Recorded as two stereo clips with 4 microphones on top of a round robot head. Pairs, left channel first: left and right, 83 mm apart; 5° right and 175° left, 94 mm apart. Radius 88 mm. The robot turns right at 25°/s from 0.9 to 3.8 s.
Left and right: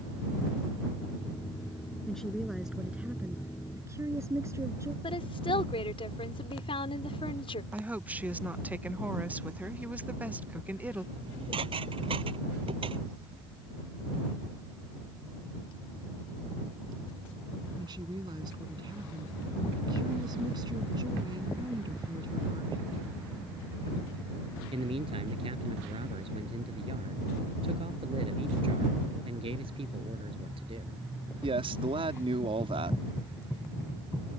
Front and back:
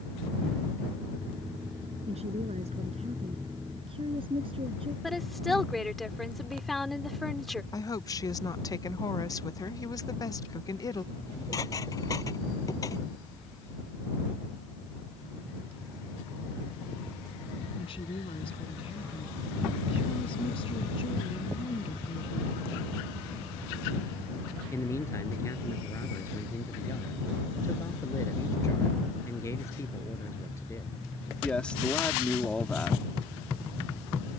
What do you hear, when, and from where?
2.1 s a woman speaking: 170° left; by 4.9 s 145° right
5.0 s a woman speaking: 85° left
7.7 s a woman speaking: 25° right
11.1 s dishes clattering: 65° right
17.8 s a woman speaking: 45° right
24.7 s a man speaking: 70° right
31.4 s a man speaking: 85° right